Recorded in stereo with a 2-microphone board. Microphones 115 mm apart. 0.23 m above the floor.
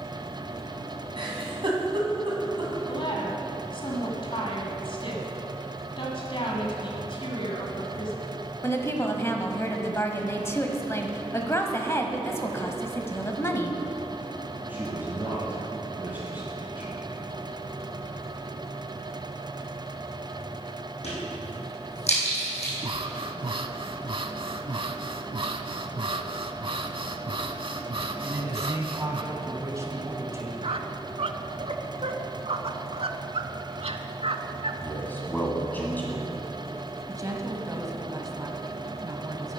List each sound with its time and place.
1.2 s a giggle: 45° right (ahead or behind), 1.9 m
2.9 s a woman speaking: 50° left (ahead or behind), 1.8 m
8.6 s a woman speaking: 25° left (ahead or behind), 1.0 m
14.6 s a man speaking: 15° right (ahead or behind), 2.5 m
21.0 s a crack: 70° left (ahead or behind), 4.5 m
22.8 s breathing: 50° right (ahead or behind), 0.5 m
28.2 s a man speaking: 25° right (ahead or behind), 1.8 m
30.6 s a squeak: 60° right (ahead or behind), 0.6 m
34.8 s a man speaking: 15° left (ahead or behind), 1.8 m
37.1 s a woman speaking: 30° right (ahead or behind), 1.0 m